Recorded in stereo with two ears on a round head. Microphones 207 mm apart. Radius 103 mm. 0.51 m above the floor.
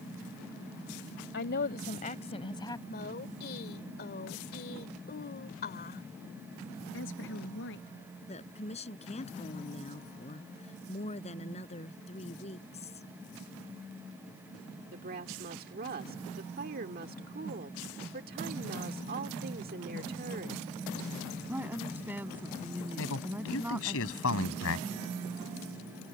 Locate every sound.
1.3 s a woman speaking: 55° left (ahead or behind); by 2.8 s 15° left (ahead or behind)
2.9 s a woman speaking: 45° left (ahead or behind)
6.9 s a woman speaking: 55° left (ahead or behind)
8.3 s a woman speaking: 30° left (ahead or behind)
14.9 s a woman speaking: 45° right (ahead or behind)
21.5 s a woman speaking: 10° right (ahead or behind)
23.0 s a man speaking: 70° left (ahead or behind)